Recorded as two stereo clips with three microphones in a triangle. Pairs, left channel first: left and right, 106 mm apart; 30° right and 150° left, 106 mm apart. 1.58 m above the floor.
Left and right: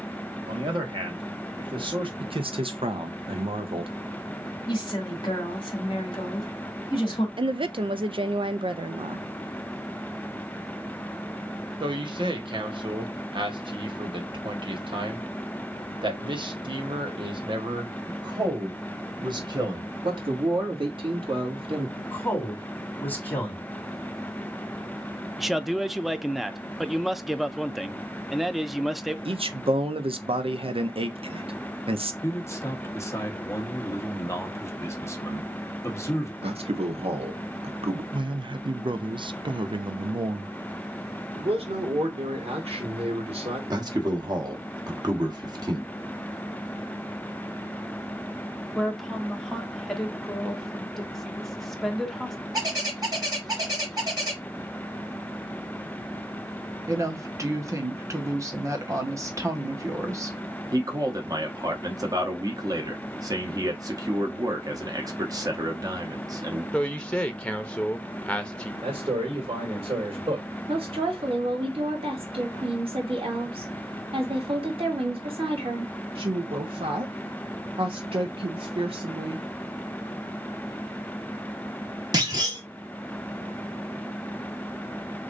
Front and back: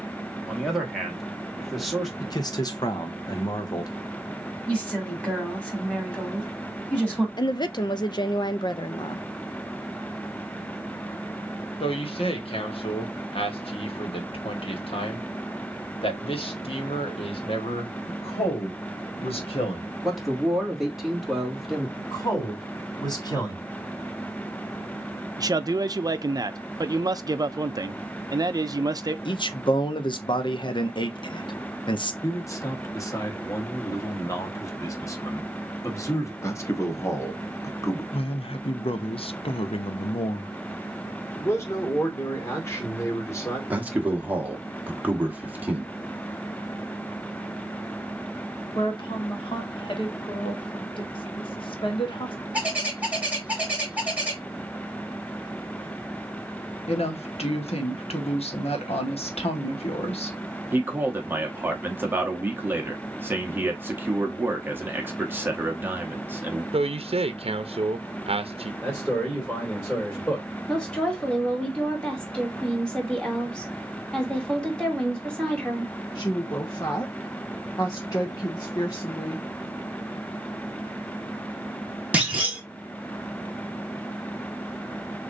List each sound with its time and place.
0.5 s a man speaking: 120° right, 1.6 m
2.2 s a man speaking: 75° right, 0.9 m
4.7 s a woman speaking: 50° left, 3 m
7.4 s a woman speaking: 70° right, 0.5 m
11.8 s a man speaking: 55° right, 1.4 m
18.1 s a woman speaking: 50° right, 1.4 m
20.0 s a man speaking: 120° right, 2 m
22.0 s a woman speaking: 20° left, 3.5 m
25.4 s a man speaking: 175° right, 0.5 m
29.2 s a man speaking: 70° right, 0.8 m
32.2 s a man speaking: 30° left, 1.3 m
36.4 s a man speaking: 90° right, 1.2 m
38.1 s a man speaking: 55° right, 0.6 m
41.4 s a man speaking: 95° right, 1.7 m
43.7 s a man speaking: 135° right, 1.2 m
48.8 s a woman speaking: straight ahead, 1.4 m
52.5 s a bird: 135° right, 2.5 m
56.9 s a woman speaking: 30° right, 1.5 m
60.7 s a man speaking: 140° right, 0.9 m
66.7 s a man speaking: 170° left, 0.7 m
68.8 s a man speaking: 115° right, 2.5 m
70.7 s a woman speaking: 110° right, 2.5 m
76.2 s a woman speaking: 85° right, 0.9 m
82.1 s a clunk: 135° right, 1.6 m